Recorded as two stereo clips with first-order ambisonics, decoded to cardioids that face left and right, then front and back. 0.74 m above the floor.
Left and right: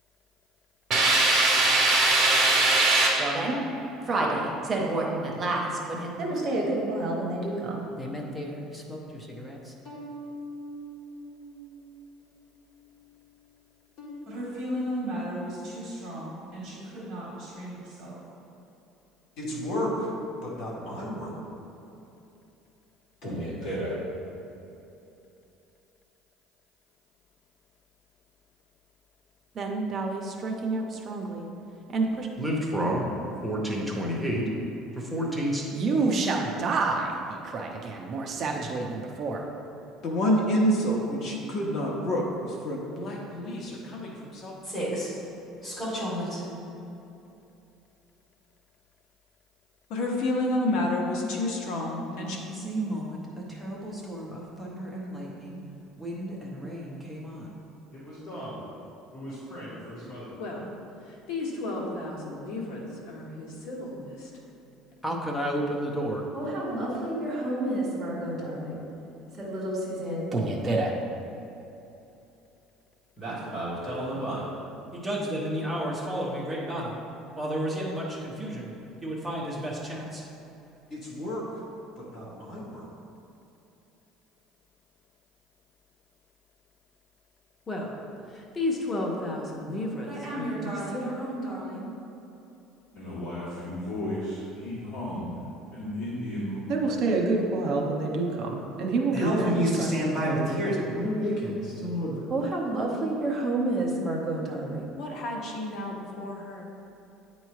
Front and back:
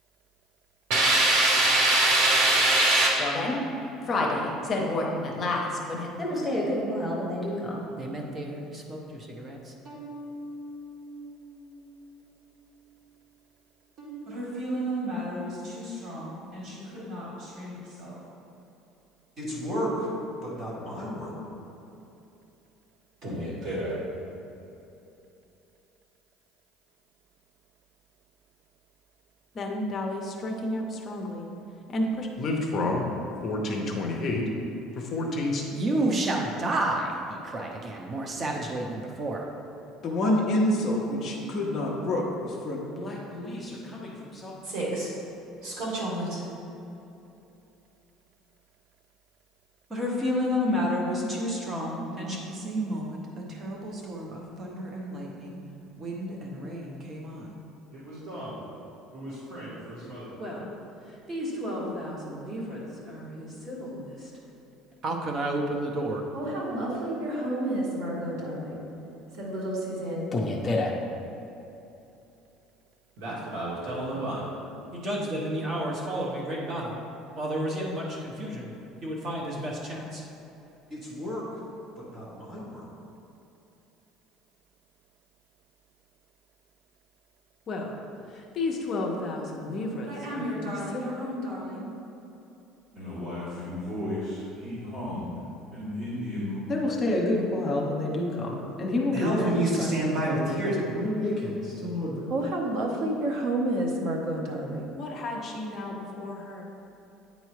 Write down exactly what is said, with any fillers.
Well then, Friday, said Wharton at last, when it... They'll stay a good while when they do come. They met there, smoked your cigarettes. But her feeling of the matter was too strong, and she could not restrain herself. It's work, but not my work. Puñetera. Then Dolly, striking out strongly, and pushed... Lived from fourteen twenty-eight to fourteen... You shall die, he cried again, more savagely than before. The one insult which she could not brook was for the black police are coming from South... Six. Scotch omelette. But her feeling on the matter was too strong, and at the same moment a terrible storm of thunder and lightning, wind and rain came on. It was Don, who was praying for his mother. Well, these twelve thousand livres are his civil list. How can I open the door? Oh, how lovely your home is, Margot darling, said little Suzanne. Puñetera. That's what I was telling the one. He judged that in the hours following a great battle, while there was yet much confusion, he would find his best chance. It's work, but not my work. Well, these twelve thousand livres... I am your darling, your own darling. In a laughing voice, he hummed an Indian... They will stay a good while when they do come, and he will... Alfred used to stand by with tears and awakens to Lord. Oh, how lovely your home is, Margot darling. What had she now before her?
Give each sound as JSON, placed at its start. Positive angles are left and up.
{"t": 0.9, "sound": "a hiss", "azimuth_deg": -155, "distance_m": 1.5}
{"t": 3.2, "sound": "a woman speaking", "azimuth_deg": -40, "distance_m": 0.8}
{"t": 6.2, "sound": "a woman speaking", "azimuth_deg": -90, "distance_m": 1.0}
{"t": 8.0, "sound": "a man speaking", "azimuth_deg": 160, "distance_m": 0.6}
{"t": 9.8, "sound": "a violin", "azimuth_deg": 125, "distance_m": 1.3}
{"t": 14.2, "sound": "a woman speaking", "azimuth_deg": -140, "distance_m": 1.7}
{"t": 19.4, "sound": "a man speaking", "azimuth_deg": 110, "distance_m": 1.9}
{"t": 23.2, "sound": "a man speaking", "azimuth_deg": 135, "distance_m": 2.0}
{"t": 29.6, "sound": "a woman speaking", "azimuth_deg": -45, "distance_m": 0.6}
{"t": 32.4, "sound": "a man speaking", "azimuth_deg": -5, "distance_m": 0.7}
{"t": 35.7, "sound": "a man speaking", "azimuth_deg": -125, "distance_m": 0.5}
{"t": 40.0, "sound": "a woman speaking", "azimuth_deg": 60, "distance_m": 0.8}
{"t": 42.9, "sound": "a man speaking", "azimuth_deg": 65, "distance_m": 0.7}
{"t": 44.6, "sound": "a woman speaking", "azimuth_deg": 165, "distance_m": 2.5}
{"t": 49.9, "sound": "a woman speaking", "azimuth_deg": 105, "distance_m": 1.1}
{"t": 52.5, "sound": "a woman speaking", "azimuth_deg": 180, "distance_m": 0.6}
{"t": 57.9, "sound": "a man speaking", "azimuth_deg": 155, "distance_m": 1.8}
{"t": 60.4, "sound": "a woman speaking", "azimuth_deg": 105, "distance_m": 1.4}
{"t": 65.0, "sound": "a man speaking", "azimuth_deg": 170, "distance_m": 0.6}
{"t": 66.3, "sound": "a woman speaking", "azimuth_deg": -165, "distance_m": 2.0}
{"t": 70.3, "sound": "a man speaking", "azimuth_deg": -40, "distance_m": 0.5}
{"t": 73.2, "sound": "a man speaking", "azimuth_deg": 170, "distance_m": 1.6}
{"t": 74.9, "sound": "a man speaking", "azimuth_deg": -170, "distance_m": 0.9}
{"t": 80.9, "sound": "a man speaking", "azimuth_deg": 125, "distance_m": 1.3}
{"t": 87.7, "sound": "a woman speaking", "azimuth_deg": 35, "distance_m": 0.7}
{"t": 90.0, "sound": "a woman speaking", "azimuth_deg": 180, "distance_m": 2.0}
{"t": 93.0, "sound": "a man speaking", "azimuth_deg": 115, "distance_m": 1.6}
{"t": 96.7, "sound": "a woman speaking", "azimuth_deg": -65, "distance_m": 0.8}
{"t": 99.1, "sound": "a man speaking", "azimuth_deg": 165, "distance_m": 2.0}
{"t": 100.9, "sound": "a man speaking", "azimuth_deg": 130, "distance_m": 1.3}
{"t": 102.3, "sound": "a woman speaking", "azimuth_deg": -160, "distance_m": 0.9}
{"t": 105.0, "sound": "a woman speaking", "azimuth_deg": 60, "distance_m": 0.8}